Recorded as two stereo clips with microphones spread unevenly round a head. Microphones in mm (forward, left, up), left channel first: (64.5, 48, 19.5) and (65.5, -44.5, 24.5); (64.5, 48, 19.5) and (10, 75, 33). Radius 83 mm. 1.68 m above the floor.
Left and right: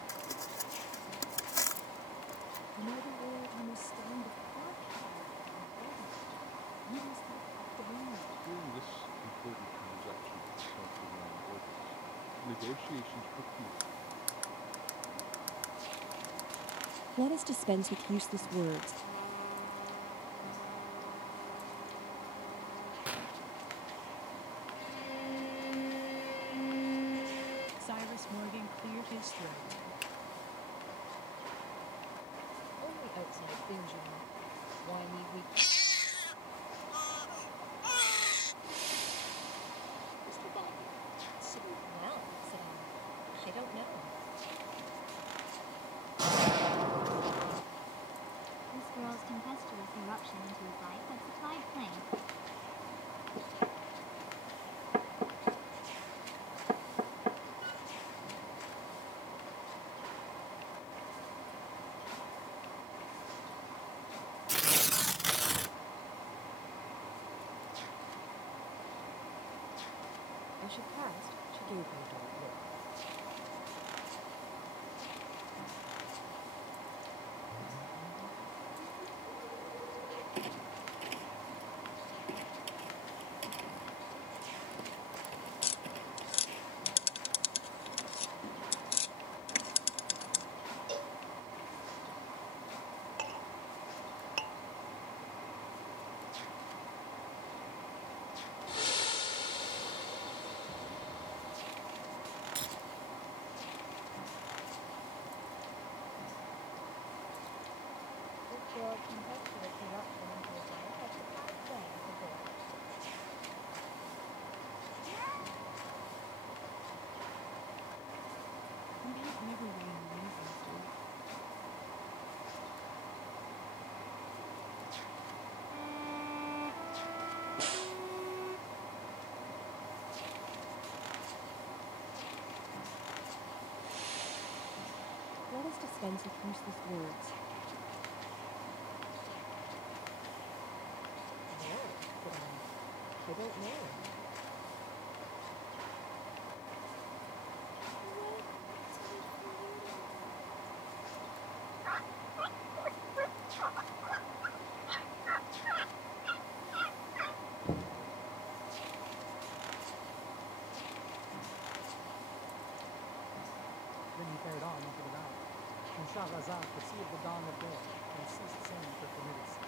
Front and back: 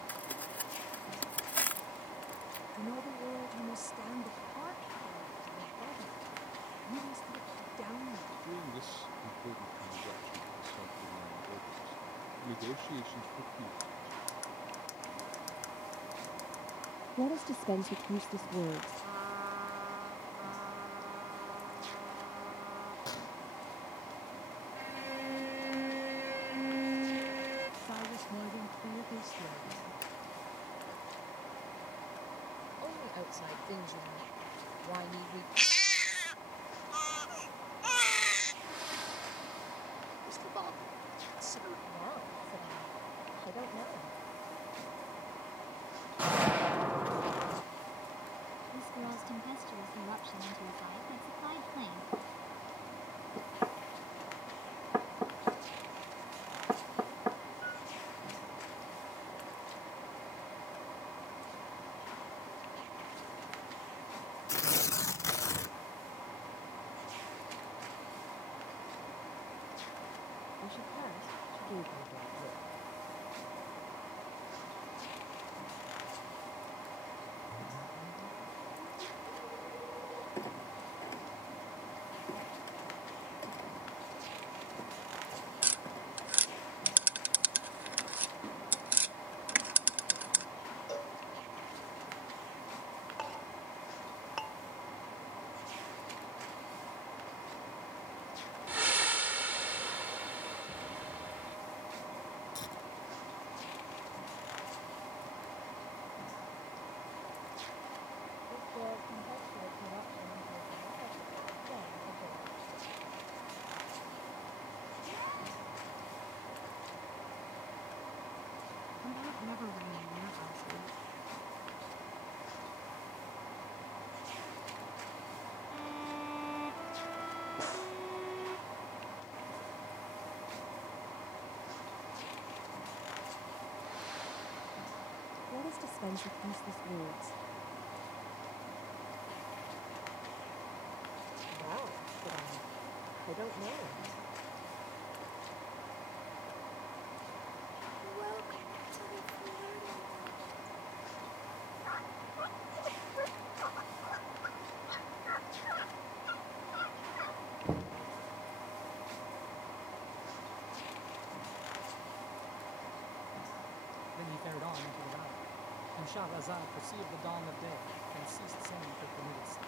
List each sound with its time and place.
0.1 s crumpling: 40° left
2.7 s a woman speaking: 75° left
8.4 s a man speaking: 175° left
13.8 s cutlery clinking: 50° right
17.2 s a woman speaking: 80° right
19.0 s a trumpet: 140° left
23.1 s a gunshot: 15° right
24.8 s a violin: 110° left
27.8 s a woman speaking: 80° right
30.0 s a finger snap: 5° right
32.8 s a woman speaking: 140° left
35.6 s a baby crying: 55° left
38.6 s breathing: 125° right
40.3 s a man speaking: 135° left
41.9 s a woman speaking: 90° right
46.2 s a whoosh: 140° right
48.7 s a woman speaking: straight behind
52.1 s knocking: 140° right
57.6 s a flute: 85° right
64.5 s tearing paper: 5° right
70.6 s a woman speaking: 55° right
77.5 s a whoosh: 150° right
80.3 s a clunk: 95° right
85.6 s tapping: 105° left
90.9 s a cowbell: 95° right
93.2 s a clink: 120° right
98.7 s breathing: 120° left
102.5 s tearing paper: 60° right
108.5 s a woman speaking: 170° right
115.0 s a cat meowing: 165° right
119.0 s a woman speaking: 120° left
125.7 s a violin: 140° right
127.6 s a crack: 105° right
133.8 s breathing: 125° right
135.5 s a woman speaking: 10° left
141.5 s a woman speaking: 130° left
148.0 s a woman speaking: 120° left
151.8 s a squeak: 25° right
157.7 s knocking: 115° left
164.2 s a man speaking: 165° left